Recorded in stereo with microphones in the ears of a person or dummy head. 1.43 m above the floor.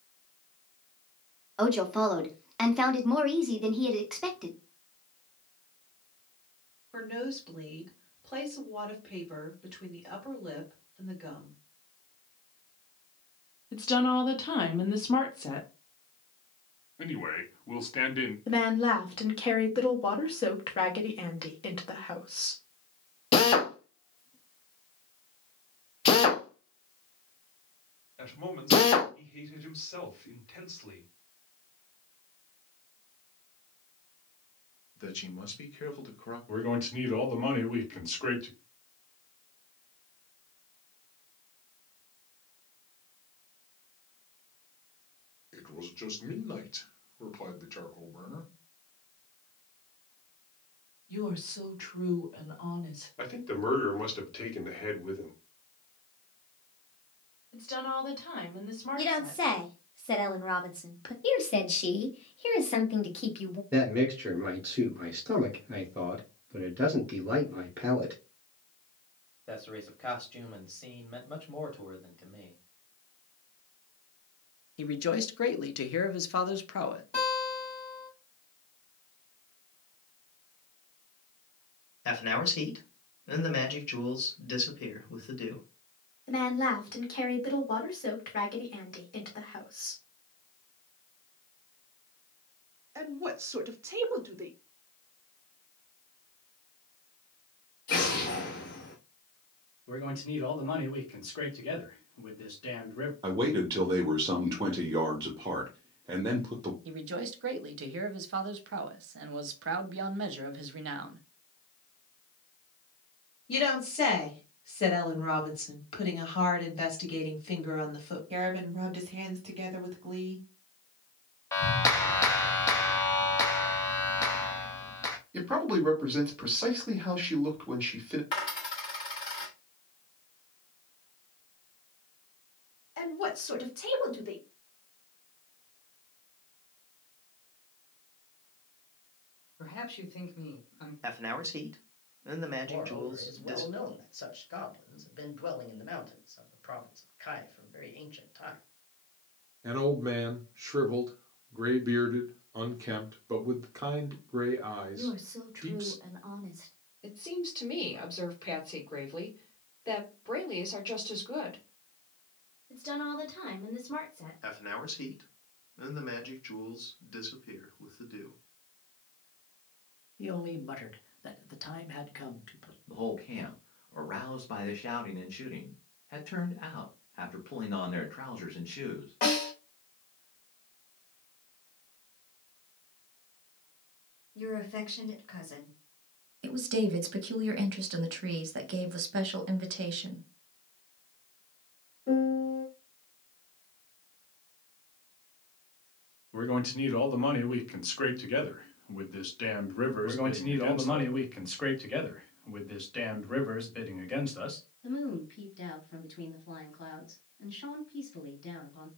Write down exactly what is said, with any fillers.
Ojo followed and found it more easy than he had expected. For nosebleed, place a wad of paper between the upper lip and the gum. It's done all the time in the smart set. Anyway, we'll stand in. The man laughed and carried little water-soaked Raggedy Andy into the house. At moments, he hated himself intensely. That you must be careful to crop. We're going to need all the money we can scrape to. It was just midnight, replied the charcoal burner. You are so true and honest. I think the murderer must have taken the head with him. It's done all the time in the smart set. You don't say, said Ellen Robinson. But here, said she, here is something to keep you warm. That mixture might suit my stomach, I thought, but it doesn't delight my palate. That race of costume and scene meant much more to her than to me. He rejoiced greatly to hear of his father's prowess. Half an hour's heat, and the magic jewels disappear with the dew. The man laughed and carried little water-soaked Raggedy Andy into the house. And what sort of table do they... We're going to need all the money we can scrape together with this damned river. I waited till they were some twenty yards apart, and then put the... He rejoiced greatly to hear of his father's prowess, and was proud beyond measure of his renown. You don't say, said Ellen Robinson, putting a hard, investigating finger on the foot. Garabin rubbed his hands together with glee. It probably represents precisely how she looked when she finished. And what sort of table do they... Perhaps you think me... Um, Half an hour's heat, and the magic jewels... It is well known that such goblins have been dwelling in the mountains of the province of Kai from very ancient time. An old man, shriveled, gray-bearded, unkempt, but with kind gray eyes. You are so true deep... and honest. It seems to me, observed Patsy gravely, that Brayleys are just as good. It's done all the time in the smart set. Half an hour's heat, and the magic jewels disappear with the dew. He only muttered that the time had come to put... The whole camp, aroused by the shouting and shooting, had turned out after pulling on their trousers and shoes. Your affectionate cousin. It was David's peculiar interest in the trees that gave the special invitation. We're going to need all the money we can scrape together with this damned Rivers. We're going to need all the money we can scrape together with this damned Rivers bidding against us. The moon peeped out from between the flying clouds and shone peacefully down upon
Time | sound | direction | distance
1.6 | a woman speaking | centre (ahead or behind) | 0.7 m
6.9 | a woman speaking | centre (ahead or behind) | 1.3 m
13.7 | a woman speaking | 20° left (ahead or behind) | 0.6 m
17.0 | a man speaking | 25° left (ahead or behind) | 0.7 m
18.5 | a woman speaking | 30° left (ahead or behind) | 0.8 m
23.3 | a drill | 25° left (ahead or behind) | 0.5 m
28.2 | a man speaking | 45° left (ahead or behind) | 2.0 m
35.0 | a man speaking | 65° left (ahead or behind) | 0.9 m
36.5 | a man speaking | 35° left (ahead or behind) | 1.7 m
45.5 | a man speaking | 20° left (ahead or behind) | 1.1 m
51.1 | a woman speaking | 45° left (ahead or behind) | 2 m
53.2 | a man speaking | 25° left (ahead or behind) | 1.5 m
57.5 | a woman speaking | 45° left (ahead or behind) | 2.0 m
59.0 | a woman speaking | 20° left (ahead or behind) | 0.7 m
61.2 | a woman speaking | 35° left (ahead or behind) | 0.9 m
63.7 | a man speaking | 10° right (ahead or behind) | 0.7 m
69.5 | a man speaking | 10° left (ahead or behind) | 1.0 m
74.8 | a man speaking | 70° left (ahead or behind) | 0.6 m
77.1 | a guitar | 35° left (ahead or behind) | 2 m
82.0 | a man speaking | 60° left (ahead or behind) | 1.6 m
86.3 | a woman speaking | 45° left (ahead or behind) | 1.3 m
93.0 | a woman speaking | 10° right (ahead or behind) | 0.6 m
97.9 | an explosion | 55° left (ahead or behind) | 1.2 m
99.9 | a man speaking | 80° left | 1.1 m
103.2 | a man speaking | 20° right (ahead or behind) | 0.6 m
106.8 | a man speaking | 65° right (ahead or behind) | 0.6 m
113.5 | a woman speaking | 30° left (ahead or behind) | 1.8 m
118.3 | a woman speaking | 30° right (ahead or behind) | 1.0 m
121.5 | a clap | 15° left (ahead or behind) | 0.6 m
125.3 | a man speaking | 10° right (ahead or behind) | 1.5 m
128.3 | a dropped coin | 25° left (ahead or behind) | 1.6 m
133.0 | a woman speaking | 80° left | 1.2 m
139.6 | a man speaking | 65° left (ahead or behind) | 1.5 m
141.0 | a man speaking | 10° right (ahead or behind) | 0.5 m
142.7 | a man speaking | 75° left (ahead or behind) | 1.4 m
149.6 | a man speaking | 15° right (ahead or behind) | 0.5 m
154.9 | a woman speaking | 15° right (ahead or behind) | 0.9 m
157.0 | a woman speaking | 20° left (ahead or behind) | 1.5 m
162.7 | a woman speaking | 20° left (ahead or behind) | 1.0 m
164.4 | a man speaking | 70° left (ahead or behind) | 1.1 m
170.2 | a man speaking | 70° left (ahead or behind) | 0.9 m
172.9 | a man speaking | 55° left (ahead or behind) | 0.7 m
179.2 | a snare drum | 45° left (ahead or behind) | 1.6 m
184.3 | a woman speaking | 70° left (ahead or behind) | 1.4 m
186.4 | a woman speaking | 60° right (ahead or behind) | 0.6 m
192.1 | a piano | 35° left (ahead or behind) | 1.4 m
196.3 | a man speaking | 80° left | 1.0 m
200.0 | a man speaking | 5° left (ahead or behind) | 1.0 m
204.8 | a woman speaking | 65° left (ahead or behind) | 1.7 m